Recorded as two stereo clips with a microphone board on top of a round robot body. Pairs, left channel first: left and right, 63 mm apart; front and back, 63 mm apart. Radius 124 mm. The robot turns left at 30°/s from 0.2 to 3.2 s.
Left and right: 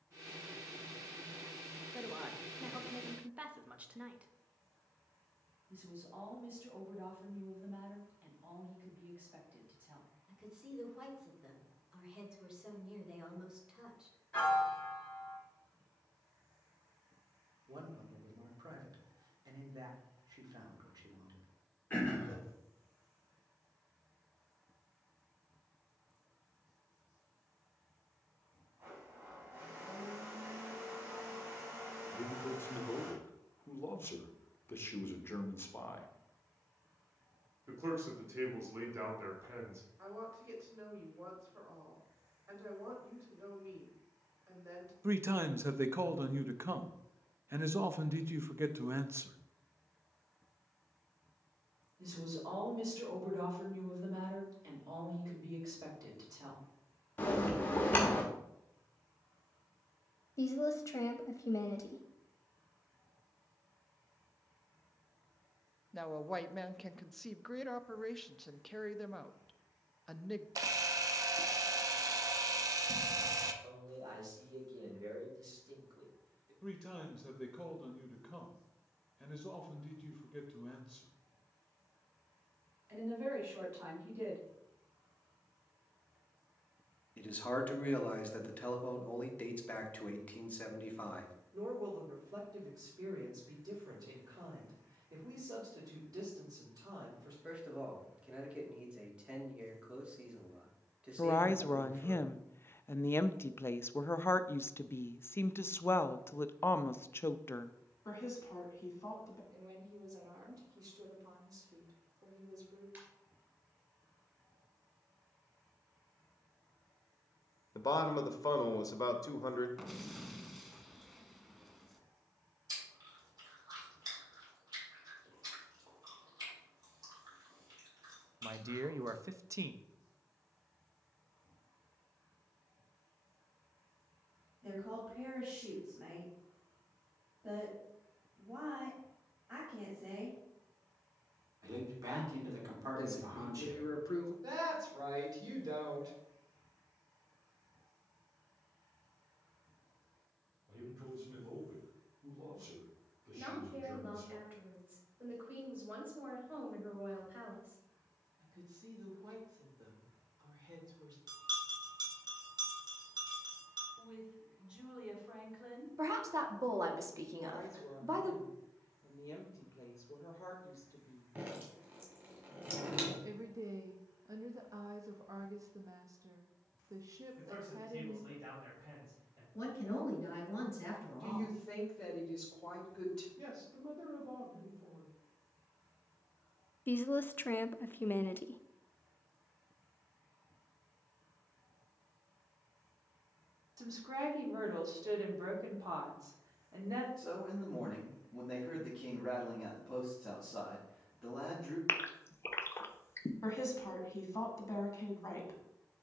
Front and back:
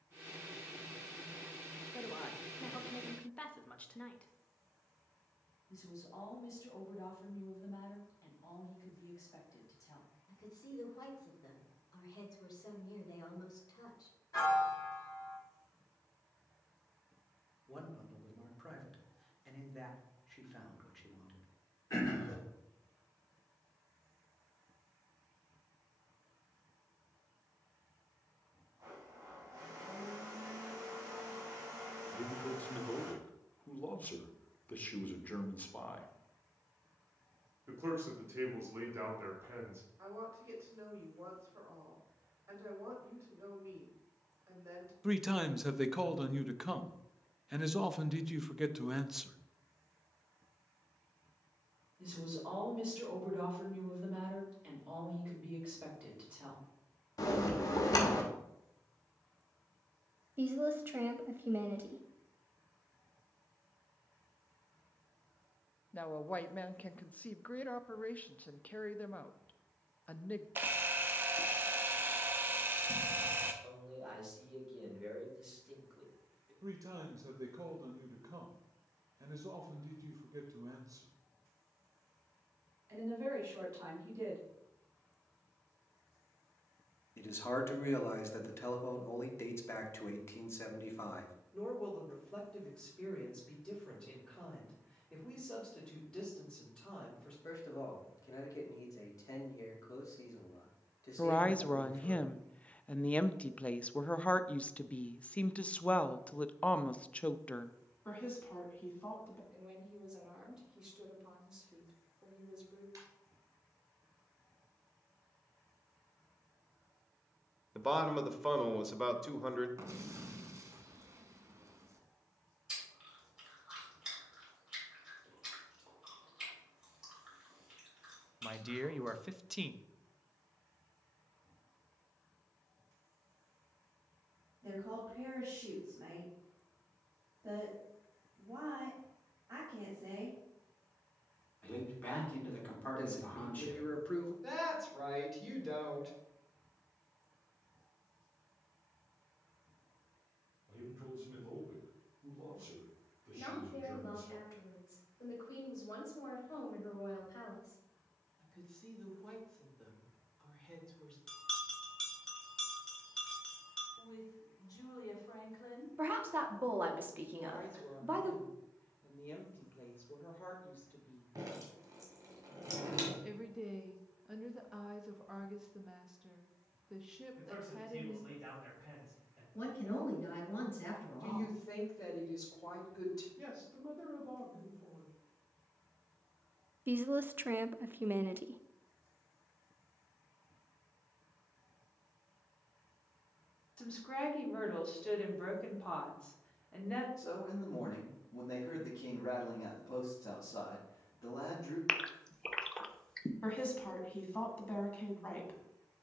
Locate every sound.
1.9 s a woman speaking: 10° right, 1.2 m; by 4.3 s 45° right, 1.2 m
5.7 s a woman speaking: 30° right, 3 m
10.3 s a woman speaking: 10° right, 2 m
14.3 s a piano: 20° left, 3 m
17.7 s a man speaking: 90° right, 1.9 m
21.9 s throat clearing: 25° left, 3 m
28.8 s a blender: 140° right, 3.5 m
32.1 s a man speaking: 55° left, 1.2 m
37.7 s a man speaking: 135° right, 1.8 m
40.0 s a woman speaking: 135° right, 3 m
45.0 s a man speaking: 100° right, 0.7 m
52.0 s a woman speaking: 110° right, 4 m
57.2 s a bell: 30° left, 1.1 m
60.4 s a woman speaking: 120° left, 0.8 m
65.9 s a woman speaking: 10° left, 0.6 m
70.5 s a camera shutter: 120° right, 0.6 m
73.6 s a man speaking: 100° right, 3 m
76.6 s a man speaking: 175° right, 0.9 m
82.9 s a woman speaking: 135° right, 3.5 m
87.2 s a man speaking: 30° left, 1.5 m
91.5 s a man speaking: 85° right, 3 m
97.4 s a man speaking: 20° right, 2.5 m
101.2 s a woman speaking: 60° left, 0.5 m
108.0 s a woman speaking: 55° left, 2.5 m
109.5 s a woman speaking: 105° right, 3 m
113.0 s a ringtone: 150° right, 3 m
117.8 s a man speaking: 90° left, 0.7 m
119.8 s an explosion: 175° right, 1.4 m
122.7 s chewing: 105° right, 4 m
128.4 s a man speaking: 95° right, 0.6 m
134.6 s a woman speaking: 140° right, 2.5 m
141.6 s a man speaking: 65° right, 2.5 m
143.0 s a man speaking: 65° left, 1.9 m
144.4 s a woman speaking: 90° right, 2.5 m
150.7 s a man speaking: 120° right, 4 m
153.3 s a woman speaking: 25° right, 3 m
158.4 s a woman speaking: 80° right, 2.5 m
161.3 s a bell: 85° right, 1.1 m
164.0 s a woman speaking: 15° right, 2 m
166.0 s a woman speaking: 120° right, 1.3 m
167.3 s a woman speaking: 55° left, 3.5 m
171.3 s dripping: 150° right, 2 m
173.2 s a woman speaking: 100° right, 0.9 m
177.4 s a man speaking: 100° right, 4 m
179.5 s a woman speaking: 50° left, 3.5 m
181.2 s a woman speaking: 15° left, 3.5 m
183.4 s a man speaking: 110° right, 2.5 m
186.9 s a woman speaking: 135° left, 0.5 m
193.8 s a woman speaking: 75° right, 2 m
197.2 s a man speaking: 5° left, 2 m
201.9 s a gasp: 75° left, 0.9 m
203.4 s a woman speaking: 55° left, 2 m